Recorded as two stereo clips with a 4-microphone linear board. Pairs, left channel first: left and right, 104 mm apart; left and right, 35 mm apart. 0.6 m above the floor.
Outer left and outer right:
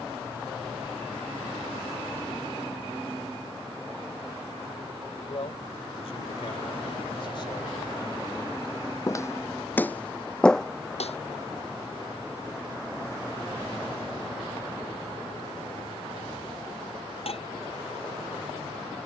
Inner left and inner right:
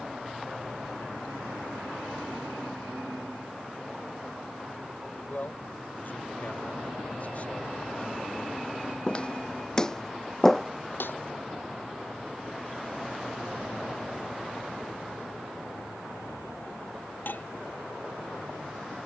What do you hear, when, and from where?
5.3 s a man speaking: 60° left (ahead or behind); by 8.9 s 25° left (ahead or behind)
9.1 s footsteps: 30° left (ahead or behind); by 10.6 s 5° left (ahead or behind)
11.0 s a snare drum: 80° left
17.2 s dishes clattering: 70° left (ahead or behind)